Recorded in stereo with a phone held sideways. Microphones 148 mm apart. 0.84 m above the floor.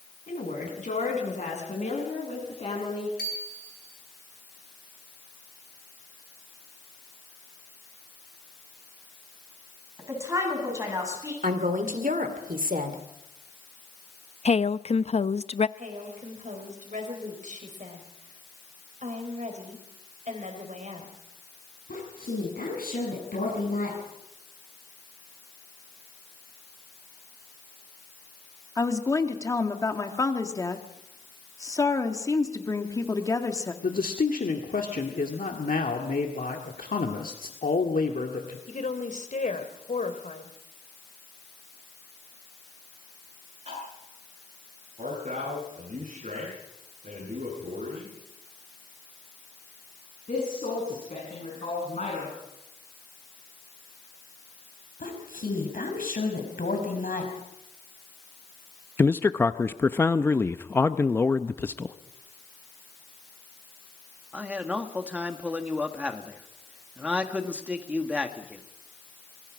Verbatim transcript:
In a word, George was as familiar with the family At the time of which I now speak, I'm going to Europe, he said. Pale, composed, re- Pale, composed, resolute, she said. I am ready, and led the way out. Gee, I'm sure that Dorothy might... I was going to tell him about my father's death. Sorrow seems to bring people together so... The distinction in question is not now made by economists. All labor that... Can... You could only stare, horrified. Art thou a new strength and a new authority? This soul suspension recalls Myra. But gee, I'm sure that Dorothy might... To Mister Crocker's profound relief, Ogden lowered the pistol. I had an awful time pulling you up out of there, and I couldn't stick you back again.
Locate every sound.
0.3 s a woman speaking: 65° left (ahead or behind), 6.5 m; by 3.1 s 45° left (ahead or behind), 8 m
3.2 s a bicycle bell: 90° left, 8 m
10.0 s a woman speaking: 20° right (ahead or behind), 8 m
11.4 s a woman speaking: 70° right (ahead or behind), 2.5 m
14.4 s a woman speaking: 50° left (ahead or behind), 0.6 m
15.8 s a woman speaking: 60° right (ahead or behind), 5 m
21.9 s a woman speaking: 80° left, 8.5 m
28.8 s a woman speaking: 25° left (ahead or behind), 1.9 m
33.8 s a man speaking: 75° left (ahead or behind), 1.8 m
38.7 s a woman speaking: 60° left (ahead or behind), 3 m
43.7 s cutlery clinking: 45° right (ahead or behind), 9 m
45.0 s a man speaking: 65° right (ahead or behind), 8.5 m
50.3 s a woman speaking: 55° left (ahead or behind), 8 m
55.0 s a woman speaking: 75° left (ahead or behind), 5 m
59.0 s a man speaking: 15° left (ahead or behind), 0.5 m
64.3 s a man speaking: 10° right (ahead or behind), 1.7 m